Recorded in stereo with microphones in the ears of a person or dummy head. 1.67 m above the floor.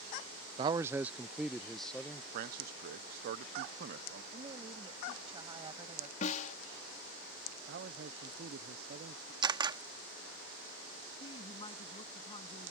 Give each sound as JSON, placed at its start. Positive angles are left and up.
{"t": 0.6, "sound": "a man speaking", "side_deg": -30}
{"t": 2.3, "sound": "a man speaking", "side_deg": -55}
{"t": 4.3, "sound": "a woman speaking", "side_deg": -30}
{"t": 6.2, "sound": "a snare drum", "side_deg": 45}
{"t": 7.7, "sound": "a man speaking", "side_deg": -55}
{"t": 9.4, "sound": "a camera shutter", "side_deg": -25}
{"t": 11.2, "sound": "a woman speaking", "side_deg": 30}